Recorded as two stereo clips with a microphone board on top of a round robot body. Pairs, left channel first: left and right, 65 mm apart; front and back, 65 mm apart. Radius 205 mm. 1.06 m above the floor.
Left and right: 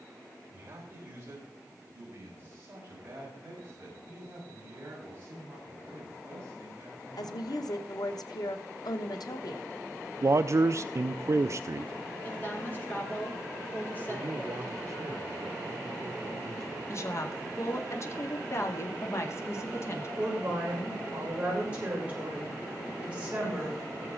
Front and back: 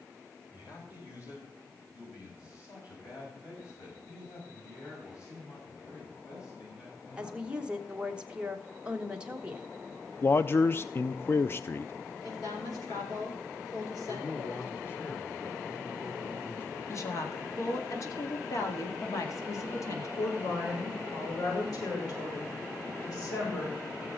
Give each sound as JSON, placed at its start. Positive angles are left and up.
{"t": 0.5, "sound": "a man speaking", "azimuth_deg": -30, "distance_m": 4.0}
{"t": 7.2, "sound": "a woman speaking", "azimuth_deg": 105, "distance_m": 1.2}
{"t": 10.2, "sound": "a man speaking", "azimuth_deg": -50, "distance_m": 0.6}
{"t": 12.2, "sound": "a woman speaking", "azimuth_deg": 30, "distance_m": 6.0}
{"t": 14.1, "sound": "a man speaking", "azimuth_deg": -55, "distance_m": 2.0}
{"t": 16.9, "sound": "a woman speaking", "azimuth_deg": 40, "distance_m": 2.0}
{"t": 20.2, "sound": "a woman speaking", "azimuth_deg": -20, "distance_m": 6.5}